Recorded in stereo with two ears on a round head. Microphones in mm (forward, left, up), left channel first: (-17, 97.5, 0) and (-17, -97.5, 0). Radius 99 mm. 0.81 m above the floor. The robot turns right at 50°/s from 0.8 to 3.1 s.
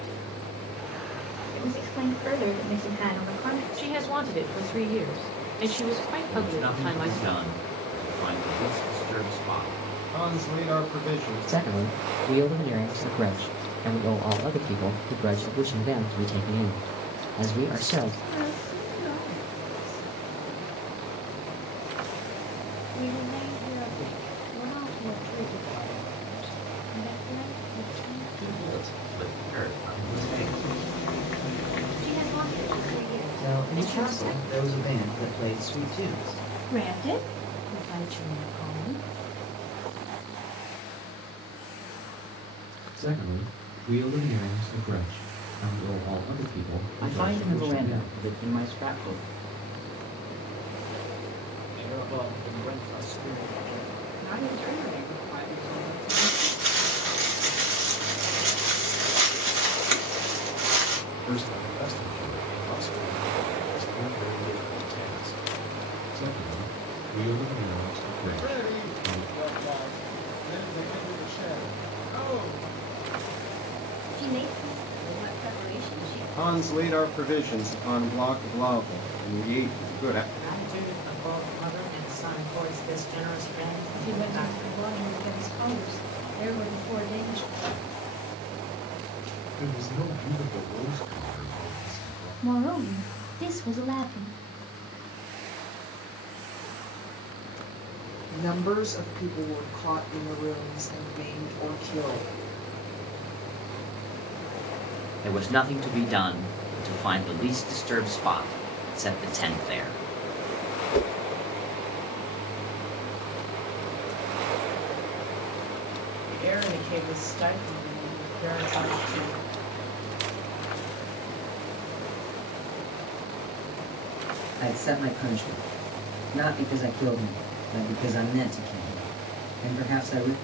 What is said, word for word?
It was explained further that Missy had on the carpet. She has wanted it for three years, and she was quite ugly at the time I saw her. Find the least disturbed spot. Cons radar provision. Secondly, we owe the Venerians a grudge, and we owe all other people the grudge of wishing them to be taken in, as we ourselves. We remain here a week. We're not more treated by it. And that then we can't. She has wanted it for three years. Now, in the castle, there was a band that played sweet tunes. Granted, replied Trina calmly. Secondly, we owe the Venerians a grudge, and we owe all other people. I find a memorandum of it in my scrapbook. Not even Trina for five years old. First of all, the best of you, also is a very, very difficult task. Secondly, we owe the Venerians a grudge. Ready! Then they enter the shed. Oh! She made what preparations she... Hans laid our provisions upon a block of lava, and we ate with good appetite. Gratitude of both mother and son towards this generous friend. She went into the lodging with Debbie's fathers. There were the four Danish people. There was no beautiful rose color about this. Moreover, this was Aladdin. Numbers of people were caught in the ruins and maimed or killed. There was nothing to be done but to find the least disturbed spot and set the tent there. The air in the cave was stifling and it was very hard to... I accept my punishment, not because I killed him, but because I meant to kill him. And perhaps I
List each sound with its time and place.
1.5 s a woman speaking: 155° left, 1.1 m; by 3.7 s 125° right, 1.1 m
3.8 s a woman speaking: centre (ahead or behind), 0.7 m
6.3 s a man speaking: 45° right (ahead or behind), 2.0 m
10.1 s a man speaking: 5° right (ahead or behind), 1.2 m
11.5 s a man speaking: 15° right (ahead or behind), 0.5 m
18.3 s a woman speaking: 50° left (ahead or behind), 0.9 m
22.9 s a woman speaking: 30° left (ahead or behind), 0.5 m
28.4 s a man speaking: 50° right (ahead or behind), 1.9 m
30.1 s boiling: 55° left (ahead or behind), 0.5 m
32.0 s a woman speaking: 70° right (ahead or behind), 2.5 m
33.4 s a man speaking: 15° left (ahead or behind), 0.9 m
36.7 s a woman speaking: centre (ahead or behind), 1.3 m
43.0 s a man speaking: 40° right (ahead or behind), 2.0 m
47.0 s a woman speaking: 25° right (ahead or behind), 0.9 m
51.8 s a man speaking: 25° right (ahead or behind), 1.0 m
54.2 s a woman speaking: 65° right (ahead or behind), 1.1 m
56.1 s crumpling: 65° right (ahead or behind), 1.2 m
61.1 s a man speaking: 25° left (ahead or behind), 1.4 m
66.2 s a man speaking: 40° right (ahead or behind), 1.7 m
68.2 s a man speaking: 60° left (ahead or behind), 1.0 m
74.2 s a woman speaking: 40° right (ahead or behind), 0.9 m
76.4 s a man speaking: 10° left (ahead or behind), 0.9 m
80.3 s a man speaking: 65° right (ahead or behind), 1.7 m
83.9 s a woman speaking: 50° right (ahead or behind), 1.4 m
87.5 s a microwave: 5° right (ahead or behind), 0.7 m
89.6 s a man speaking: 75° right (ahead or behind), 2.5 m
92.4 s a woman speaking: centre (ahead or behind), 0.9 m
98.3 s a woman speaking: 35° left (ahead or behind), 1.1 m
105.2 s a man speaking: centre (ahead or behind), 0.9 m
110.9 s a whoosh: 60° left (ahead or behind), 1.2 m
116.3 s a woman speaking: 35° right (ahead or behind), 1.3 m
118.5 s a splash: 85° right, 1.9 m
124.6 s a man speaking: 60° right (ahead or behind), 2 m